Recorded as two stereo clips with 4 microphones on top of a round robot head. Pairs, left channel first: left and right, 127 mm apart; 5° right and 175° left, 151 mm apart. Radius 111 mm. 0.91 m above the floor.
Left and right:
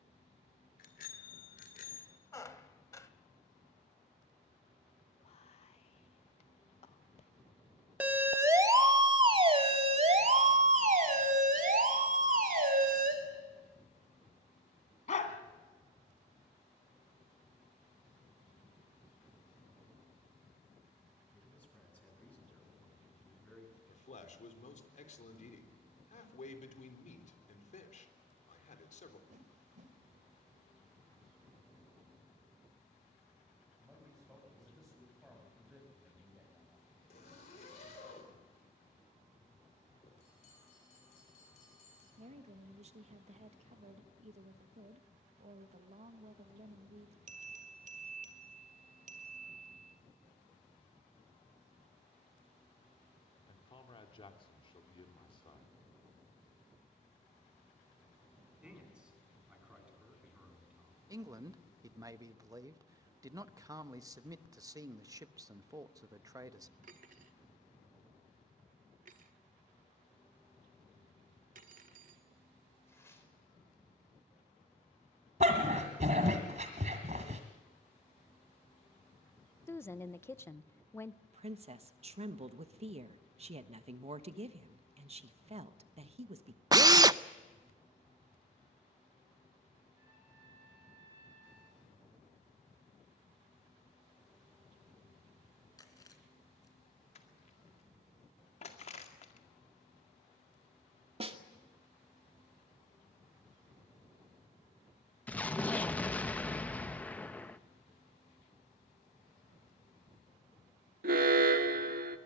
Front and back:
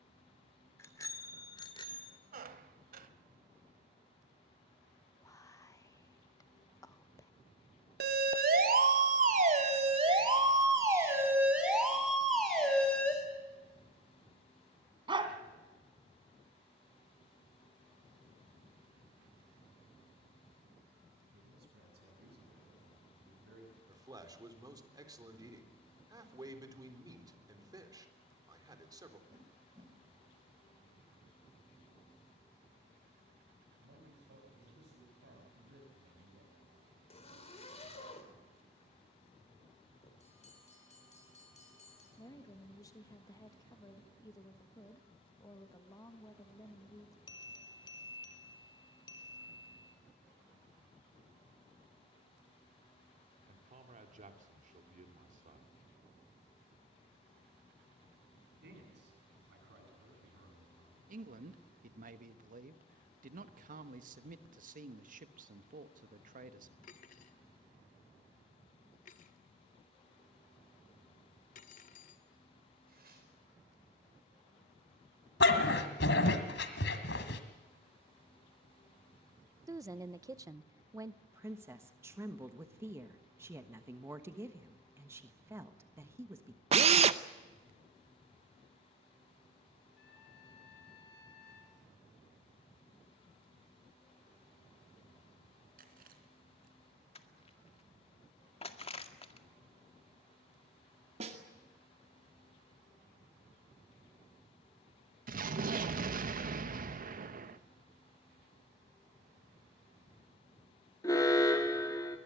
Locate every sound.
0.8 s a bicycle bell: 70° left, 2 m; by 2.2 s 50° left, 2.5 m
2.3 s a squeak: 155° left, 1.3 m
5.2 s whispering: 65° left, 0.6 m
8.0 s a siren: 170° right, 2.5 m; by 13.1 s 85° right, 4 m
15.1 s a dog barking: 120° left, 2.5 m
21.3 s a man speaking: 170° left, 9.5 m
23.9 s a man speaking: 110° left, 3.5 m
29.3 s a whoosh: 115° right, 2.5 m
33.8 s a man speaking: straight behind, 5 m
37.1 s a zipper: 45° left, 4.5 m
40.2 s a bell: 40° left, 8 m
42.2 s a woman speaking: 70° right, 1.5 m
47.3 s a bell: 70° right, 2.5 m
53.5 s a man speaking: 140° left, 2 m
58.6 s a man speaking: 175° right, 9 m
61.1 s a man speaking: 155° right, 1.1 m
66.8 s cutlery clinking: 55° right, 1.1 m
72.9 s tearing paper: 160° left, 5 m
75.4 s a dog barking: 35° right, 1.7 m
79.7 s a woman speaking: 135° left, 0.8 m
81.2 s a woman speaking: 110° right, 1.3 m
86.7 s a drill: 145° right, 0.7 m
90.0 s a trumpet: 15° right, 4.5 m
95.8 s chewing: 150° left, 3.5 m
97.2 s crushing: 45° left, 2 m
101.2 s a snare drum: 130° right, 2 m
105.3 s an explosion: 165° left, 1.0 m
111.0 s an alarm: 80° right, 1.1 m